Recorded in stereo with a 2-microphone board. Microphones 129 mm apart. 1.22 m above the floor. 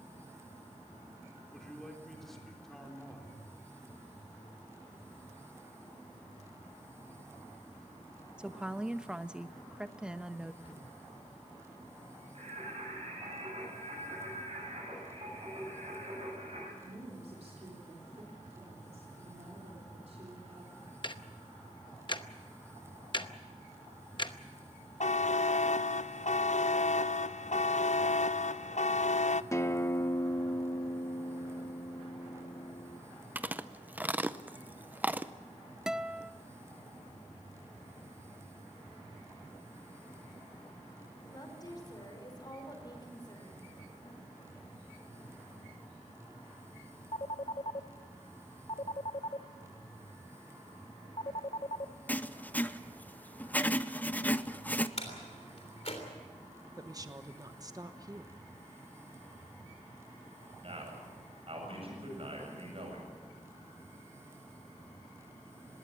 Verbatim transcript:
Would you like me to speak to Armand? So Polly and Phronsie crept in unnoticed. But Michelle did not stop here. Now, I'll wish you good night and going.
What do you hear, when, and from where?
1.5 s a man speaking: centre (ahead or behind), 3.5 m
8.4 s a woman speaking: 5° right (ahead or behind), 0.9 m
10.6 s a cupboard door: 40° left (ahead or behind), 6 m
12.3 s singing: 55° right (ahead or behind), 8.5 m
16.8 s a woman speaking: 60° right (ahead or behind), 4 m
21.0 s ticking: 40° left (ahead or behind), 0.8 m
25.0 s a buzzer: 70° left (ahead or behind), 0.5 m
29.5 s a guitar: 25° left (ahead or behind), 0.9 m
33.4 s chewing: 15° right (ahead or behind), 0.6 m
35.9 s a guitar: 5° right (ahead or behind), 0.7 m
41.3 s a woman speaking: 35° left (ahead or behind), 5 m
47.1 s a phone ringing: 60° left (ahead or behind), 0.9 m
52.1 s writing: 15° left (ahead or behind), 0.6 m
55.0 s a door slam: 55° left (ahead or behind), 3.5 m
56.8 s a woman speaking: 30° right (ahead or behind), 1.2 m
60.6 s a man speaking: 50° right (ahead or behind), 7.5 m